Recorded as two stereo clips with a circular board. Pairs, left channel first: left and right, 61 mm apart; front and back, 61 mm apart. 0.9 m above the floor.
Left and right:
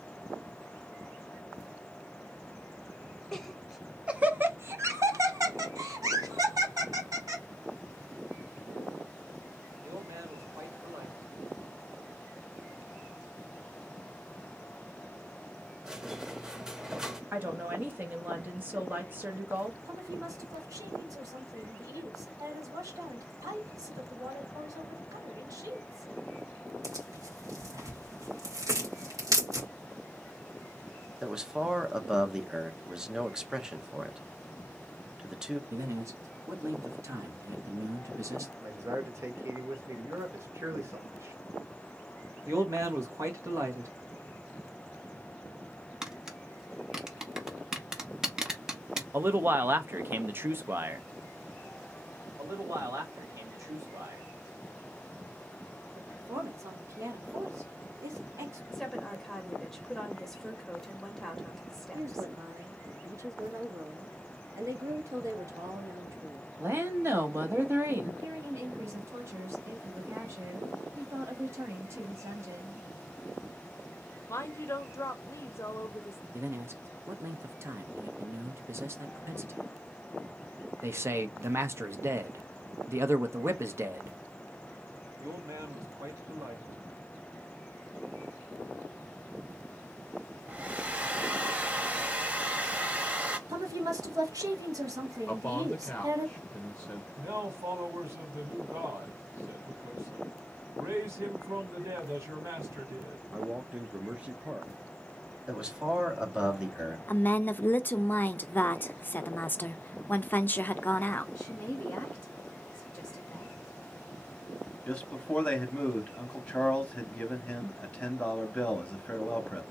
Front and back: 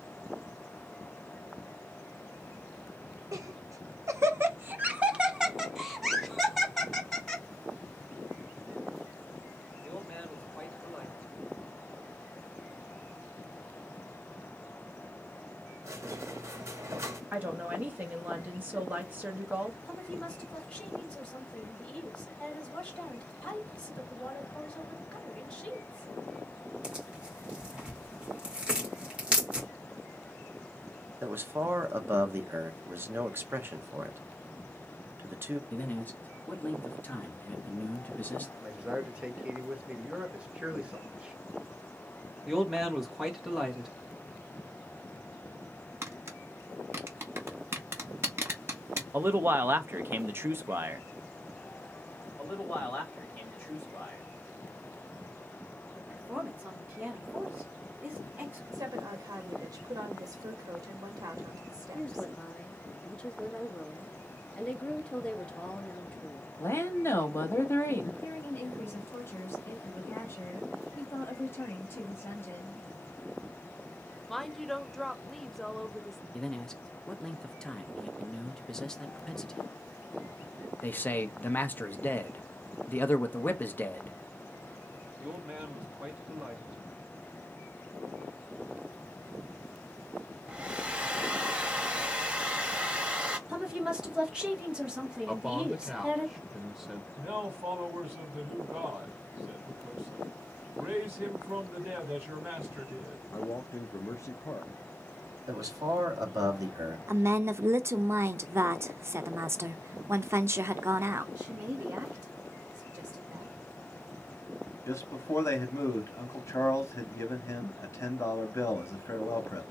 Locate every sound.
3.3 s laughter: 170° left, 1.0 m; by 7.4 s 80° right, 2 m
9.8 s a man speaking: 70° right, 1.7 m
15.8 s a squeak: 165° right, 0.8 m
17.3 s a woman speaking: 130° right, 1.2 m
19.9 s a woman speaking: 80° right, 2 m
26.8 s tearing paper: 110° right, 1.9 m
31.2 s a man speaking: 165° right, 0.7 m
35.7 s a man speaking: 60° right, 1.7 m
38.6 s a man speaking: 115° right, 1.0 m
42.5 s a man speaking: 100° right, 1.4 m
46.0 s tapping: 170° right, 1.1 m
49.1 s a man speaking: 135° right, 0.6 m
52.4 s a man speaking: 70° right, 1.7 m
56.0 s a woman speaking: 120° right, 2.5 m
58.7 s a woman speaking: 175° left, 1.1 m
61.9 s a woman speaking: 70° right, 1.2 m
66.6 s a woman speaking: 45° right, 1.4 m
68.2 s a woman speaking: 50° right, 1.4 m
74.3 s a woman speaking: 85° left, 0.5 m
76.3 s a man speaking: 75° right, 0.7 m
80.8 s a man speaking: 55° right, 0.7 m
85.2 s a man speaking: 115° right, 1.6 m
90.5 s a hair dryer: 130° right, 0.7 m
93.5 s a woman speaking: 105° right, 1.4 m
95.3 s a man speaking: 115° left, 0.9 m
97.2 s a man speaking: 125° right, 2.5 m
103.3 s a man speaking: 25° right, 0.5 m
105.5 s a man speaking: 165° right, 1.3 m
107.1 s a woman speaking: 140° left, 0.5 m
111.3 s a woman speaking: 150° left, 1.0 m
114.9 s a man speaking: 20° left, 1.1 m